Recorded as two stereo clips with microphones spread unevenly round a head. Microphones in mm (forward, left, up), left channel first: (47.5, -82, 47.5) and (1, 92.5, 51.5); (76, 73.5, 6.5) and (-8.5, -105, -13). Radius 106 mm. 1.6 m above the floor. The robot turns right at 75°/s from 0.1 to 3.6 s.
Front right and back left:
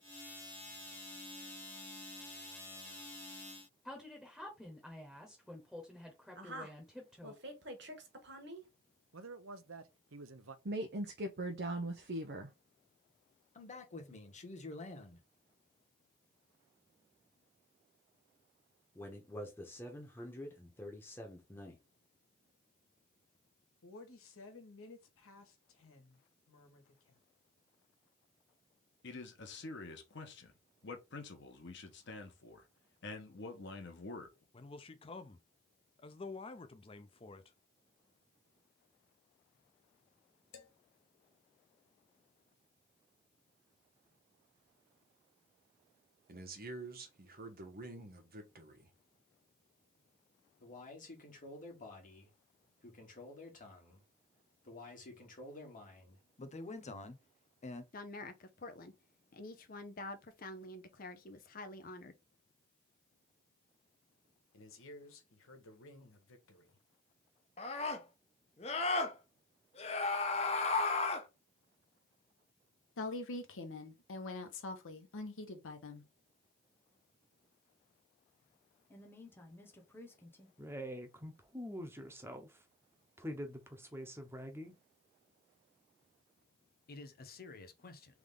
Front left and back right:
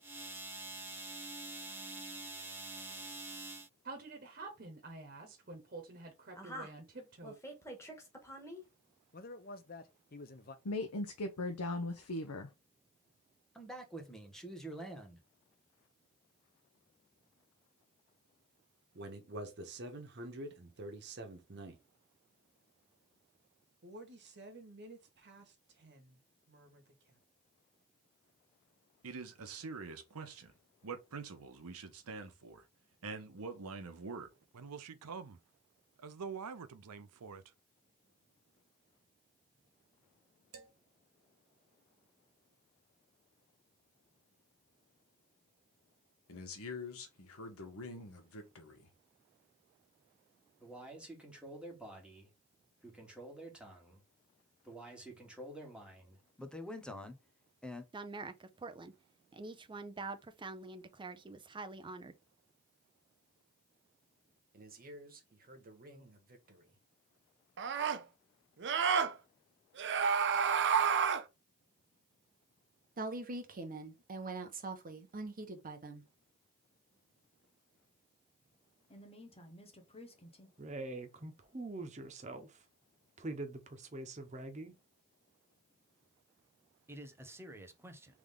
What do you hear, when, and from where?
3.9 s a woman speaking: 165° right, 0.9 m
6.3 s a woman speaking: 140° left, 1.2 m
9.1 s a man speaking: 105° left, 0.6 m
10.7 s a woman speaking: 70° left, 0.7 m
13.6 s a man speaking: 25° right, 1.4 m
18.9 s a man speaking: 155° right, 0.9 m
23.8 s a woman speaking: 80° right, 1.6 m
29.0 s a man speaking: 110° right, 1.1 m
34.5 s a man speaking: 140° right, 0.5 m
40.5 s a man speaking: 110° right, 1.8 m
46.3 s a man speaking: 65° left, 1.3 m
50.6 s a man speaking: 30° right, 2 m
56.4 s a man speaking: 20° right, 0.9 m
57.9 s a woman speaking: 50° right, 0.6 m
64.5 s a man speaking: 70° right, 1.6 m
67.6 s a scream: 130° right, 0.7 m
73.0 s a woman speaking: 70° right, 1.2 m
78.9 s a woman speaking: 5° left, 1.0 m
80.6 s a woman speaking: 175° right, 0.8 m
86.9 s a man speaking: 40° right, 1.0 m